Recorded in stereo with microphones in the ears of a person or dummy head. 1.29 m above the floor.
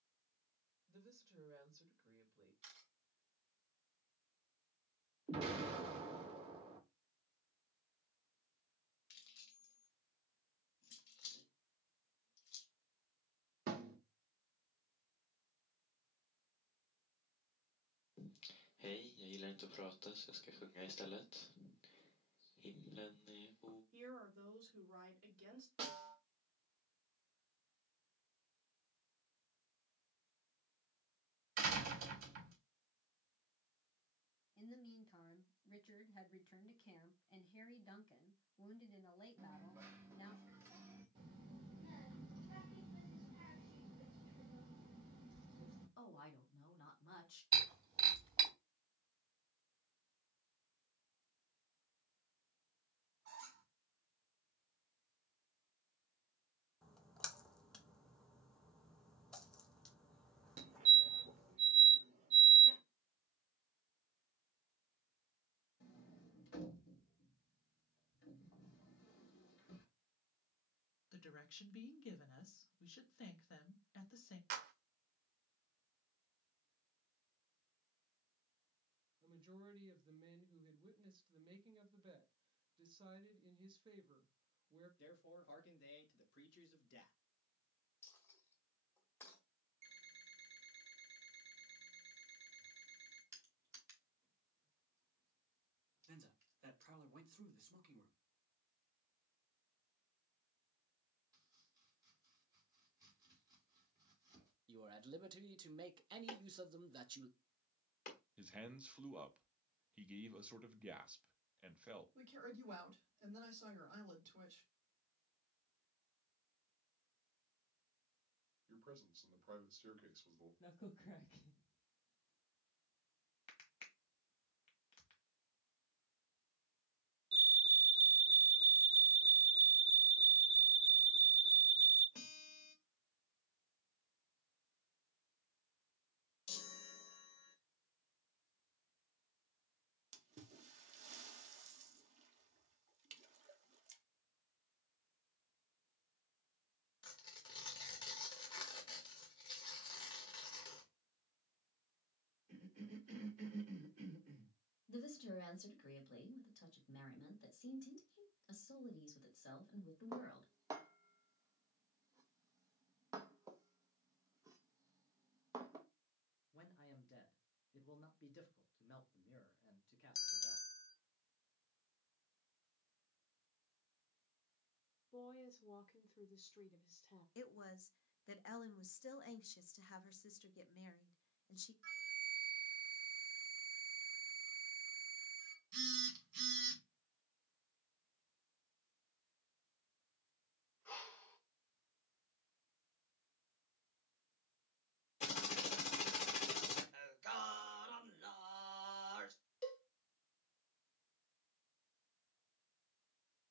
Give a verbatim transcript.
The visitor answered agreeably. Hej, jag gillar inte att prata så jag ska sjunga istället. Himlen är o... Here are those who write against... In the meantime, Richard had returned to camp, and Harry Duncan, wounded in a late battle, now... Oh, I don't know, not much. The direction being given us, we should thank them at the same... A majority of the men who had witnessed the making of the bet decided in his favor, where... Therefore hearken they to the preachers of death. Venza, that prowler went through the smoking room. You are at liberty to make any use of them that you... His hands flew up. He gave a sort of gasp and fell. We carried you out, and then I saw your eyelid twitch. Your presence in the private staircase was the... Knuckle cracking. The visitor answered agreeably, with a touch of merriment that seemed to indicate a soul at ease with itself and with the world. When I am dead, it will not be difficult to melt the mirror and to cast the bell. Boy is walking through the street of his town. It was that Ellen was still anxious to have her sister get married, and she... God of Lars!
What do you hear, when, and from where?
0.9 s a woman speaking: 20° right (ahead or behind), 2.5 m
2.6 s a camera shutter: 40° right (ahead or behind), 2.5 m
5.3 s an explosion: 35° right (ahead or behind), 1.7 m
9.1 s keys jangling: 65° left (ahead or behind), 1.1 m
13.7 s a thud: 50° right (ahead or behind), 1.2 m
18.2 s singing: 30° left (ahead or behind), 1.0 m
23.9 s a woman speaking: 45° right (ahead or behind), 3 m
25.8 s a snare drum: 35° right (ahead or behind), 2 m
31.6 s a door slam: 50° right (ahead or behind), 3 m
34.6 s a woman speaking: 25° left (ahead or behind), 1.1 m
39.4 s a dropped coin: 15° right (ahead or behind), 1.3 m
41.1 s a child speaking: 25° right (ahead or behind), 1.5 m
46.0 s a woman speaking: 65° left (ahead or behind), 1.5 m
47.5 s breaking glass: 35° right (ahead or behind), 3.5 m
53.2 s a squeak: 60° right (ahead or behind), 1.7 m
56.8 s a splash: 5° left (ahead or behind), 0.8 m
60.6 s a fire alarm: 35° right (ahead or behind), 1.0 m
65.8 s a sliding door: 75° left (ahead or behind), 1.8 m
71.1 s a woman speaking: 80° left, 1.4 m
74.5 s a clap: 60° right (ahead or behind), 0.6 m
79.2 s a woman speaking: 25° right (ahead or behind), 1.2 m
85.0 s a man speaking: 65° left (ahead or behind), 1.5 m
88.0 s a dropped coin: 15° left (ahead or behind), 1.7 m
89.8 s an alarm clock: 35° right (ahead or behind), 2.5 m
93.3 s crushing: 20° right (ahead or behind), 2 m
96.1 s a man speaking: 55° right (ahead or behind), 2.5 m
101.3 s chopping: 20° right (ahead or behind), 2 m
104.7 s a man speaking: 25° right (ahead or behind), 0.7 m
106.3 s chopping: 50° left (ahead or behind), 1.6 m
108.4 s a man speaking: 5° right (ahead or behind), 0.7 m
112.2 s a woman speaking: 40° right (ahead or behind), 3.5 m
118.7 s a man speaking: 50° right (ahead or behind), 2.5 m
120.6 s a crack: 30° left (ahead or behind), 1.3 m
127.3 s a fire alarm: 25° right (ahead or behind), 1.1 m
132.2 s a guitar: 45° left (ahead or behind), 1.5 m
136.5 s a chime: 35° left (ahead or behind), 0.7 m
140.1 s a splash: 40° right (ahead or behind), 0.8 m
147.0 s tearing paper: 30° left (ahead or behind), 0.9 m
152.5 s a cough: 40° right (ahead or behind), 3 m
154.9 s a woman speaking: 85° left, 1.9 m
160.1 s dishes clattering: 20° right (ahead or behind), 0.8 m
166.5 s a man speaking: 65° left (ahead or behind), 1.3 m
170.2 s a bell: 20° left (ahead or behind), 0.8 m
175.1 s a woman speaking: 30° left (ahead or behind), 0.9 m
177.3 s a woman speaking: 70° left (ahead or behind), 0.6 m
181.8 s a flute: 60° right (ahead or behind), 3 m
185.7 s a phone buzzing: 65° right (ahead or behind), 2.5 m
190.8 s breathing: 10° left (ahead or behind), 0.9 m
195.2 s typing on a keyboard: 35° left (ahead or behind), 0.9 m
196.9 s singing: 65° right (ahead or behind), 1.4 m
199.6 s a cowbell: 5° left (ahead or behind), 1.4 m